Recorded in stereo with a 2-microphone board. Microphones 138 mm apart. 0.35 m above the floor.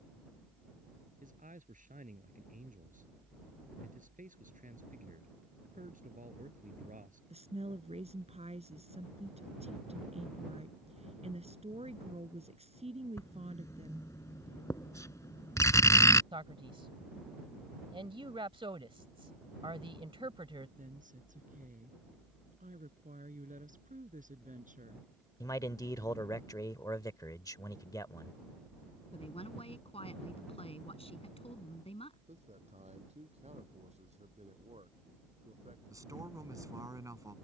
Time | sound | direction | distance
1.2 | a man speaking | 75° right (ahead or behind) | ?
7.3 | a woman speaking | 50° right (ahead or behind) | ?
13.2 | writing | 25° left (ahead or behind) | ?
16.3 | a man speaking | 40° right (ahead or behind) | ?
20.8 | a woman speaking | 75° right (ahead or behind) | ?
25.4 | a man speaking | 25° left (ahead or behind) | ?
29.1 | a woman speaking | 45° left (ahead or behind) | ?
32.3 | a man speaking | 55° right (ahead or behind) | ?
35.9 | a man speaking | 25° right (ahead or behind) | ?